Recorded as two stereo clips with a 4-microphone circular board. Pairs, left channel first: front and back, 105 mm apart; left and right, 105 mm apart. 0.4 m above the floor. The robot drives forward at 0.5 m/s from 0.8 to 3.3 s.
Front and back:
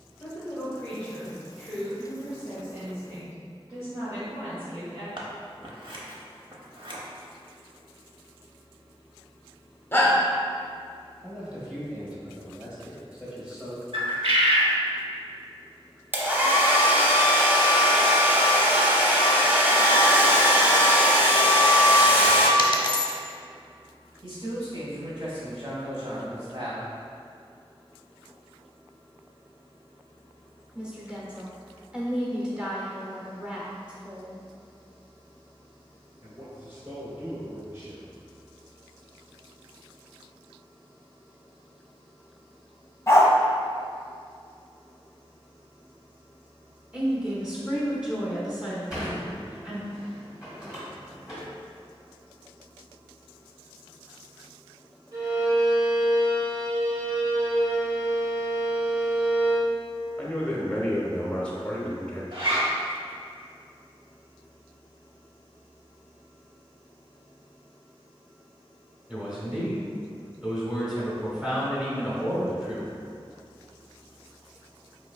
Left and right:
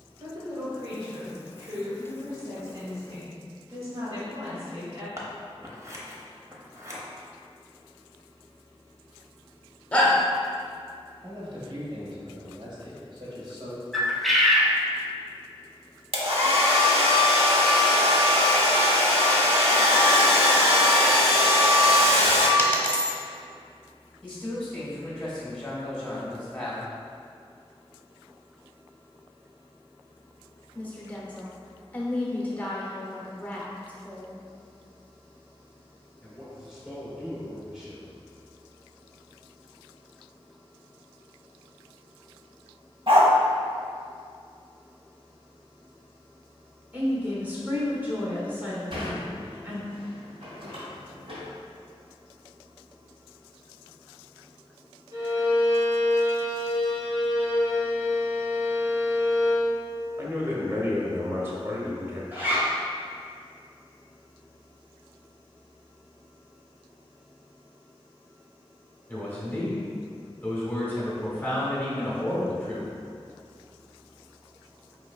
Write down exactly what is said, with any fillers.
Just a little creature, true to her sex instinct, does not at once leap out. I left a few things in the message, such as soap. He still abstained from addressing Jean Valjean with his bow. Mister Denzel, and leave me to die here like a rat in its hole. And what does the skull do with the ship? Amy gave a scream of joy at the sight of him, and I knew that many of them must find it again. There was indeed. Those words have a profound and even a horrible truth.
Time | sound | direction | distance
0.2 | a woman speaking | 60° right | 1.2 m
5.2 | scissors | 145° right | 0.7 m
9.9 | a shout | 35° left | 0.8 m
11.2 | a man speaking | 105° right | 1.5 m
13.9 | a bird | straight behind | 0.5 m
16.1 | a hair dryer | 110° right | 0.6 m
22.6 | a dropped coin | 25° left | 0.6 m
24.2 | a man speaking | 165° left | 1.8 m
30.8 | a woman speaking | 120° left | 0.8 m
36.2 | a man speaking | 175° right | 1.4 m
43.1 | a dog barking | 60° right | 0.6 m
46.9 | a woman speaking | 120° right | 1.3 m
48.9 | a sliding door | 100° right | 1.9 m
55.1 | a violin | 135° right | 1.5 m
60.2 | a man speaking | 65° right | 0.9 m
62.3 | a zipper | 160° right | 1.8 m
69.1 | a man speaking | 120° left | 1.2 m